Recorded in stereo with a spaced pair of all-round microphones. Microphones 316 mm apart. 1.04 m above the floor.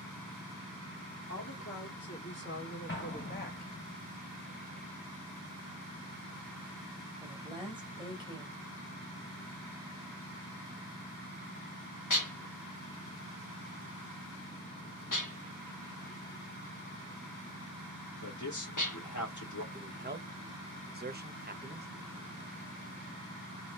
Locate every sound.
1.3 s a woman speaking: 35° left (ahead or behind), 2 m; by 3.9 s 25° left (ahead or behind), 0.8 m
2.9 s an explosion: 35° left (ahead or behind), 1.4 m
7.2 s a woman speaking: 15° right (ahead or behind), 1.4 m
12.1 s dishes clattering: 65° left (ahead or behind), 1.1 m
18.2 s a man speaking: 60° left (ahead or behind), 1.6 m
19.7 s a man speaking: 30° right (ahead or behind), 0.8 m